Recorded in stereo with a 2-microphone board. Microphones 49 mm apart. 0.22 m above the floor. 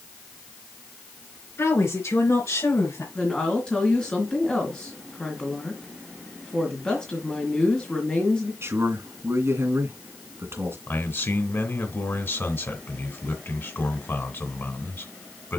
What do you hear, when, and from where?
1.6 s a woman speaking: 65° left (ahead or behind), 3.5 m
3.1 s a woman speaking: 20° left (ahead or behind), 2 m
8.6 s a man speaking: 55° right (ahead or behind), 2.5 m
10.9 s a man speaking: 50° left (ahead or behind), 2 m